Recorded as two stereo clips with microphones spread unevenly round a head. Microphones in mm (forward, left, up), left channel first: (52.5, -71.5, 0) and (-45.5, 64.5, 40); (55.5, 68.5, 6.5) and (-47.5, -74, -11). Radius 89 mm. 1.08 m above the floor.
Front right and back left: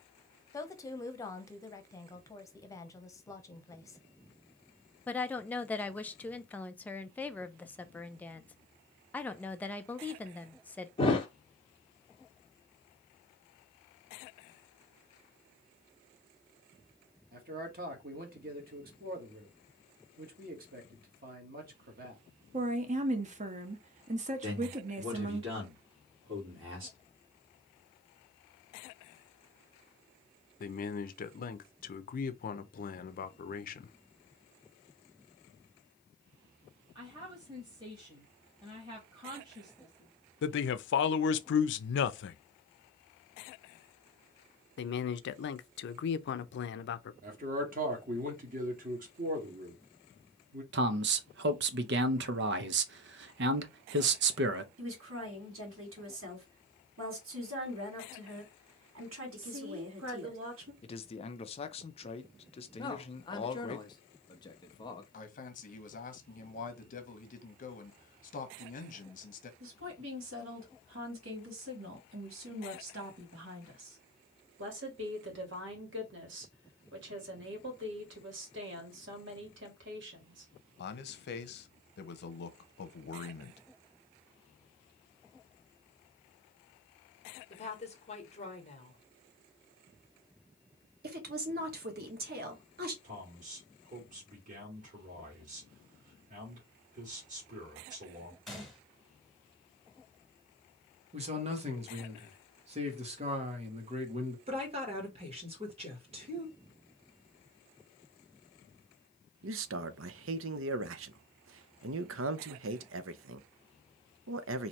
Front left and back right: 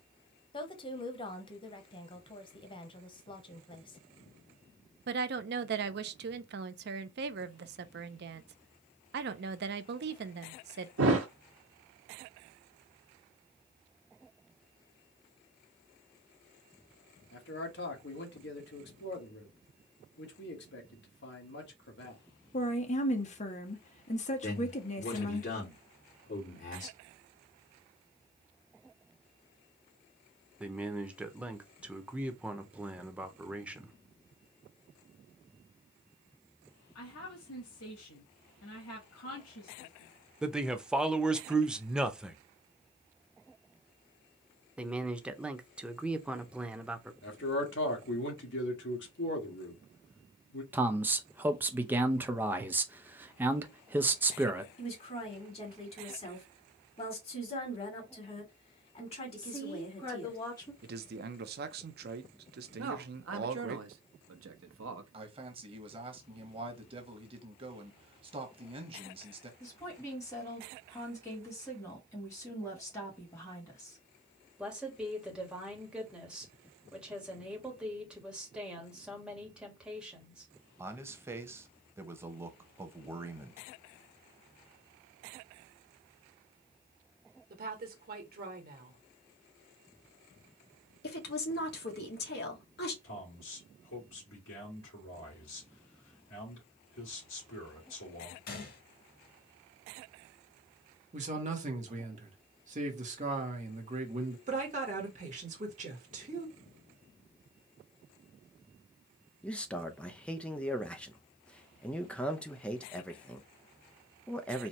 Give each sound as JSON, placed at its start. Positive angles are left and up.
{"t": 0.5, "sound": "a woman speaking", "azimuth_deg": -5, "distance_m": 0.8}
{"t": 5.1, "sound": "a woman speaking", "azimuth_deg": -125, "distance_m": 0.5}
{"t": 11.0, "sound": "a thud", "azimuth_deg": -120, "distance_m": 1.2}
{"t": 17.3, "sound": "a man speaking", "azimuth_deg": 85, "distance_m": 1.4}
{"t": 22.5, "sound": "a woman speaking", "azimuth_deg": 85, "distance_m": 0.8}
{"t": 24.4, "sound": "a man speaking", "azimuth_deg": 105, "distance_m": 2.5}
{"t": 30.6, "sound": "a man speaking", "azimuth_deg": -45, "distance_m": 0.6}
{"t": 37.0, "sound": "a woman speaking", "azimuth_deg": 55, "distance_m": 1.4}
{"t": 40.4, "sound": "a man speaking", "azimuth_deg": -40, "distance_m": 0.5}
{"t": 44.8, "sound": "a man speaking", "azimuth_deg": -45, "distance_m": 0.5}
{"t": 47.2, "sound": "a man speaking", "azimuth_deg": 80, "distance_m": 1.6}
{"t": 50.7, "sound": "a man speaking", "azimuth_deg": 155, "distance_m": 0.6}
{"t": 54.8, "sound": "a woman speaking", "azimuth_deg": 115, "distance_m": 2.5}
{"t": 59.4, "sound": "a woman speaking", "azimuth_deg": 125, "distance_m": 2.0}
{"t": 60.8, "sound": "a man speaking", "azimuth_deg": -100, "distance_m": 0.6}
{"t": 62.8, "sound": "a man speaking", "azimuth_deg": -120, "distance_m": 0.9}
{"t": 65.1, "sound": "a man speaking", "azimuth_deg": -70, "distance_m": 1.1}
{"t": 69.6, "sound": "a woman speaking", "azimuth_deg": 130, "distance_m": 2.0}
{"t": 74.6, "sound": "a woman speaking", "azimuth_deg": 150, "distance_m": 1.6}
{"t": 80.8, "sound": "a man speaking", "azimuth_deg": -50, "distance_m": 0.8}
{"t": 87.5, "sound": "a woman speaking", "azimuth_deg": -95, "distance_m": 1.4}
{"t": 91.0, "sound": "a woman speaking", "azimuth_deg": 90, "distance_m": 1.4}
{"t": 93.0, "sound": "a man speaking", "azimuth_deg": 75, "distance_m": 2.0}
{"t": 98.5, "sound": "a gunshot", "azimuth_deg": 45, "distance_m": 1.2}
{"t": 101.1, "sound": "a man speaking", "azimuth_deg": -175, "distance_m": 1.3}
{"t": 104.5, "sound": "a woman speaking", "azimuth_deg": -175, "distance_m": 1.6}
{"t": 109.4, "sound": "a man speaking", "azimuth_deg": 140, "distance_m": 0.6}